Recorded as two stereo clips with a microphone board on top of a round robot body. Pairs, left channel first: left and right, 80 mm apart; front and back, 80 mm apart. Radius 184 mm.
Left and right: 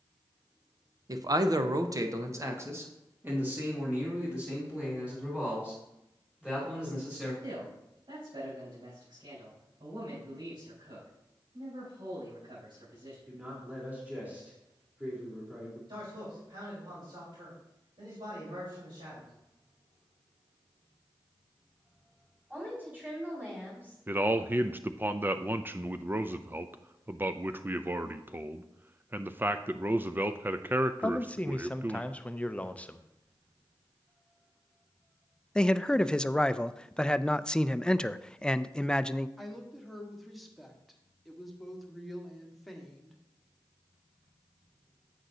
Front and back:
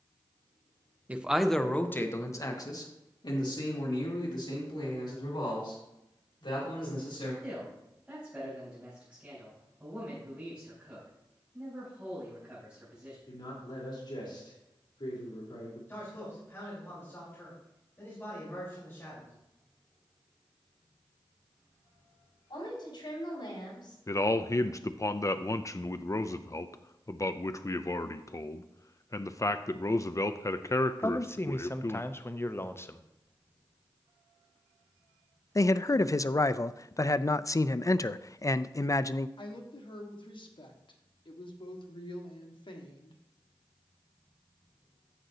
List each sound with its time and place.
1.1 s a man speaking: 115° right, 1.0 m; by 7.3 s 10° right, 5 m
7.4 s a man speaking: 105° right, 5 m
13.3 s a man speaking: 20° right, 3.5 m
15.9 s a man speaking: 65° right, 4 m
22.5 s a woman speaking: 20° right, 5 m
24.1 s a man speaking: 35° right, 0.6 m
31.0 s a man speaking: 30° left, 0.7 m
35.5 s a man speaking: 15° left, 0.5 m
39.4 s a woman speaking: straight ahead, 1.5 m